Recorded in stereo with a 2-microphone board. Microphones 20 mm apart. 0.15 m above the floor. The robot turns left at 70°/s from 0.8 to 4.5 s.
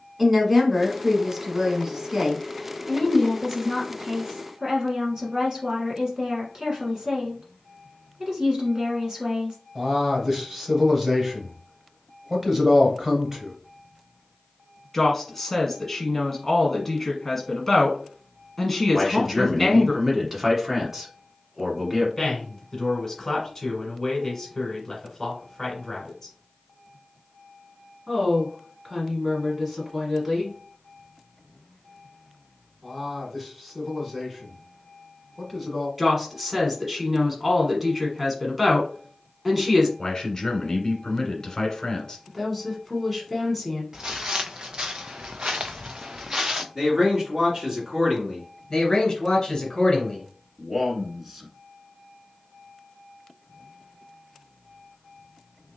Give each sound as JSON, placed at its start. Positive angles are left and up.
{"t": 0.2, "sound": "a woman speaking", "side_deg": -10, "distance_m": 1.2}
{"t": 2.9, "sound": "a woman speaking", "azimuth_deg": 25, "distance_m": 1.5}
{"t": 9.8, "sound": "a man speaking", "side_deg": -25, "distance_m": 1.9}
{"t": 14.9, "sound": "a woman speaking", "side_deg": 10, "distance_m": 1.4}
{"t": 18.9, "sound": "a man speaking", "side_deg": -20, "distance_m": 1.3}
{"t": 22.2, "sound": "a man speaking", "side_deg": 15, "distance_m": 1.8}
{"t": 28.1, "sound": "a woman speaking", "side_deg": -20, "distance_m": 1.6}
{"t": 32.8, "sound": "a man speaking", "side_deg": -15, "distance_m": 1.6}
{"t": 36.0, "sound": "a woman speaking", "side_deg": -10, "distance_m": 1.2}
{"t": 40.0, "sound": "a man speaking", "side_deg": 30, "distance_m": 1.4}
{"t": 42.3, "sound": "a woman speaking", "side_deg": 0, "distance_m": 1.0}
{"t": 43.9, "sound": "footsteps", "side_deg": -40, "distance_m": 1.2}
{"t": 46.8, "sound": "a man speaking", "side_deg": -45, "distance_m": 2.0}
{"t": 48.7, "sound": "a man speaking", "side_deg": 30, "distance_m": 1.7}
{"t": 50.6, "sound": "a man speaking", "side_deg": -20, "distance_m": 1.6}